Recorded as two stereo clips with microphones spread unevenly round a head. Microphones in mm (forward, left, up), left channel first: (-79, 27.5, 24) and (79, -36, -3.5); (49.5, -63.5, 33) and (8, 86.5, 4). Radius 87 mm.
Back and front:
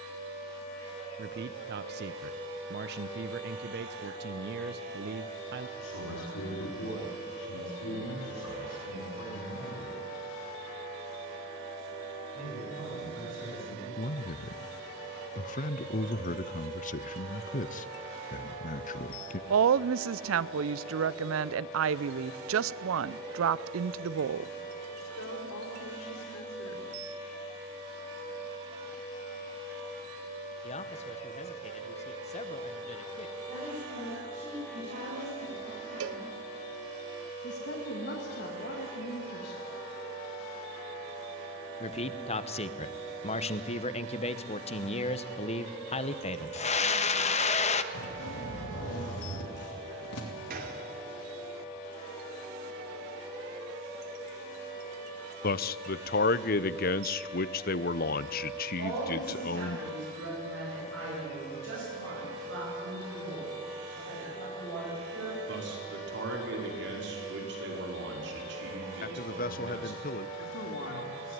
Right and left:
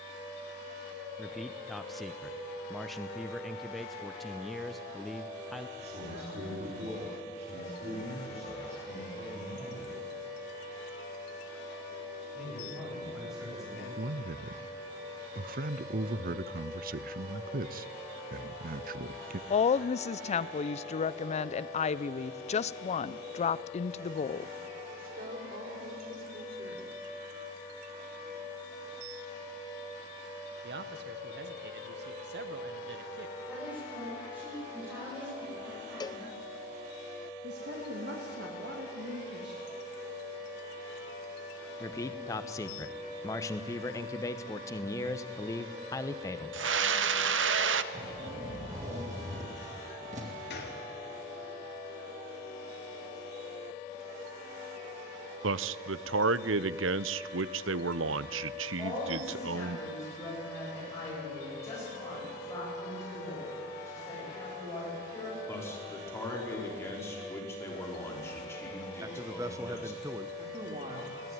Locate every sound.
1.2 s a man speaking: 15° left, 0.7 m
5.8 s a man speaking: 155° left, 5 m
12.3 s a man speaking: 20° left, 8 m
14.0 s a man speaking: 110° left, 0.6 m
19.5 s a woman speaking: 25° right, 0.6 m
25.0 s a woman speaking: 150° left, 5.5 m
30.6 s a man speaking: 105° left, 1.2 m
33.5 s a woman speaking: 25° left, 8.5 m
36.0 s a cowbell: 10° right, 0.6 m
37.4 s a woman speaking: 130° left, 2.5 m
41.8 s a man speaking: 145° right, 0.9 m
46.5 s a scream: 110° left, 1.2 m
47.9 s a zipper: 155° left, 3.5 m
50.5 s a gunshot: 65° right, 3 m
55.4 s a man speaking: 125° left, 0.6 m
58.8 s a woman speaking: 5° right, 9.5 m
65.5 s a man speaking: straight ahead, 4.5 m
69.0 s a man speaking: 175° right, 0.6 m
70.4 s a man speaking: 160° left, 3.5 m